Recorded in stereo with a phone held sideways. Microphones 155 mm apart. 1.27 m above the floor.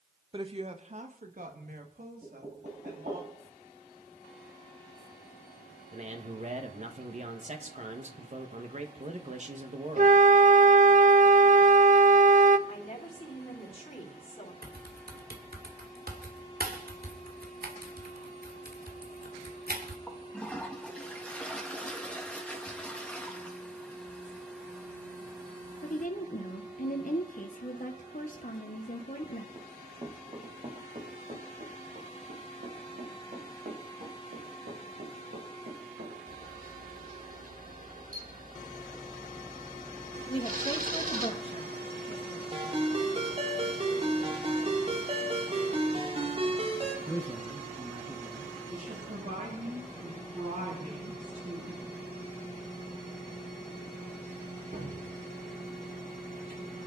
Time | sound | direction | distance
0.3 | a woman speaking | 30° right (ahead or behind) | 1.1 m
2.2 | knocking | 60° right (ahead or behind) | 7 m
5.9 | a man speaking | 50° right (ahead or behind) | 1.7 m
10.0 | a flute | 55° right (ahead or behind) | 0.6 m
12.7 | a woman speaking | 40° left (ahead or behind) | 4 m
14.6 | typing on a keyboard | 75° right (ahead or behind) | 2.5 m
20.1 | a toilet flushing | 10° left (ahead or behind) | 1.9 m
25.8 | a woman speaking | 60° left (ahead or behind) | 1.0 m
29.6 | running footsteps | 25° right (ahead or behind) | 3 m
36.3 | a camera shutter | 60° right (ahead or behind) | 1.9 m
40.3 | a woman speaking | 35° left (ahead or behind) | 1.8 m
42.5 | a ringtone | 35° right (ahead or behind) | 2 m
47.1 | a man speaking | 15° right (ahead or behind) | 1.4 m
48.7 | a woman speaking | 65° right (ahead or behind) | 8 m
54.7 | a cupboard door | 85° right | 5 m